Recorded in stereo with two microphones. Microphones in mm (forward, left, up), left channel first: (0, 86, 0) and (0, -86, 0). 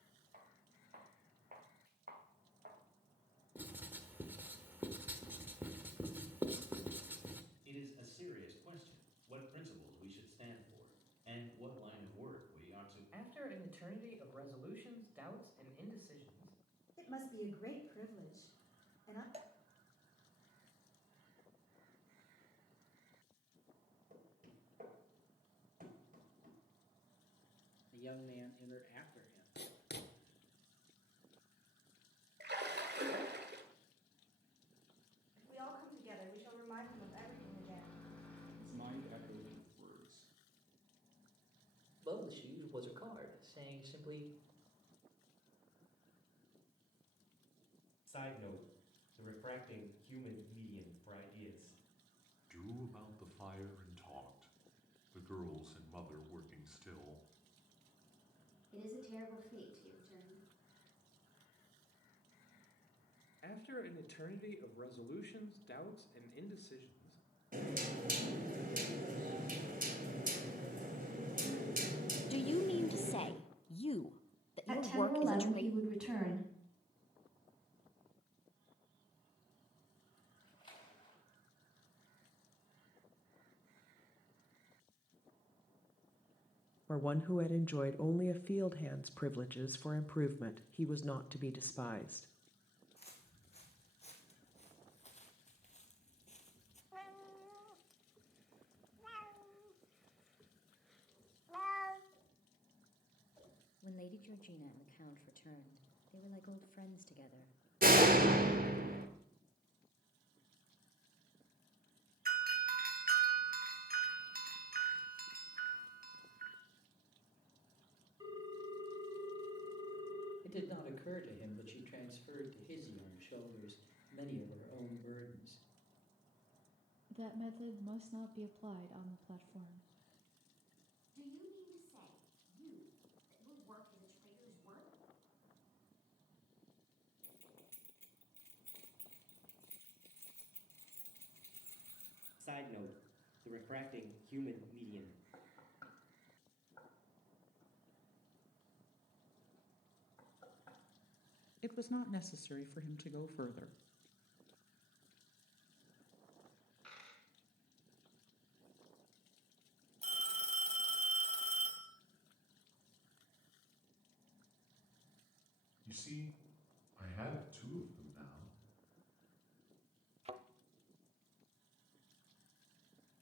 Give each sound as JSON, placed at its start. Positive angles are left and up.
{"t": 0.3, "sound": "footsteps", "side_deg": -50, "distance_m": 4.0}
{"t": 3.5, "sound": "writing", "side_deg": -10, "distance_m": 1.3}
{"t": 7.7, "sound": "a man speaking", "side_deg": -40, "distance_m": 5.0}
{"t": 13.1, "sound": "a man speaking", "side_deg": -10, "distance_m": 4.0}
{"t": 17.0, "sound": "a woman speaking", "side_deg": 20, "distance_m": 3.0}
{"t": 19.3, "sound": "dripping", "side_deg": -40, "distance_m": 1.6}
{"t": 24.1, "sound": "knocking", "side_deg": -50, "distance_m": 4.5}
{"t": 27.9, "sound": "a man speaking", "side_deg": 55, "distance_m": 1.9}
{"t": 29.6, "sound": "writing", "side_deg": 80, "distance_m": 1.5}
{"t": 32.4, "sound": "a splash", "side_deg": -85, "distance_m": 1.8}
{"t": 35.4, "sound": "a woman speaking", "side_deg": -15, "distance_m": 5.5}
{"t": 36.9, "sound": "a microwave", "side_deg": 10, "distance_m": 4.0}
{"t": 38.6, "sound": "a man speaking", "side_deg": -50, "distance_m": 1.4}
{"t": 42.0, "sound": "a man speaking", "side_deg": -25, "distance_m": 3.0}
{"t": 48.1, "sound": "a man speaking", "side_deg": 35, "distance_m": 5.0}
{"t": 52.5, "sound": "a man speaking", "side_deg": -5, "distance_m": 2.5}
{"t": 58.7, "sound": "a woman speaking", "side_deg": -5, "distance_m": 8.0}
{"t": 63.4, "sound": "a man speaking", "side_deg": 80, "distance_m": 1.8}
{"t": 67.5, "sound": "knocking", "side_deg": -55, "distance_m": 3.0}
{"t": 72.3, "sound": "a woman speaking", "side_deg": 35, "distance_m": 0.6}
{"t": 74.7, "sound": "a woman speaking", "side_deg": -5, "distance_m": 6.0}
{"t": 80.4, "sound": "a splash", "side_deg": 30, "distance_m": 5.0}
{"t": 86.9, "sound": "a woman speaking", "side_deg": 10, "distance_m": 0.7}
{"t": 93.0, "sound": "footsteps", "side_deg": 40, "distance_m": 3.0}
{"t": 96.9, "sound": "a cat meowing", "side_deg": 0, "distance_m": 0.7}
{"t": 102.1, "sound": "a whoosh", "side_deg": -5, "distance_m": 8.0}
{"t": 103.8, "sound": "a woman speaking", "side_deg": 55, "distance_m": 1.2}
{"t": 107.8, "sound": "a door slam", "side_deg": -55, "distance_m": 1.7}
{"t": 112.2, "sound": "a doorbell", "side_deg": -60, "distance_m": 1.6}
{"t": 118.2, "sound": "a ringtone", "side_deg": -25, "distance_m": 3.5}
{"t": 120.4, "sound": "a man speaking", "side_deg": 45, "distance_m": 3.0}
{"t": 127.1, "sound": "a woman speaking", "side_deg": -35, "distance_m": 1.1}
{"t": 131.2, "sound": "a woman speaking", "side_deg": -15, "distance_m": 7.0}
{"t": 137.2, "sound": "keys jangling", "side_deg": 15, "distance_m": 1.7}
{"t": 142.4, "sound": "a man speaking", "side_deg": -50, "distance_m": 2.0}
{"t": 145.3, "sound": "knocking", "side_deg": 20, "distance_m": 3.5}
{"t": 151.6, "sound": "a woman speaking", "side_deg": 70, "distance_m": 0.8}
{"t": 156.8, "sound": "a dropped coin", "side_deg": 5, "distance_m": 3.5}
{"t": 160.0, "sound": "a phone ringing", "side_deg": -40, "distance_m": 3.5}
{"t": 165.8, "sound": "a man speaking", "side_deg": -10, "distance_m": 5.0}
{"t": 170.2, "sound": "a thud", "side_deg": -40, "distance_m": 0.8}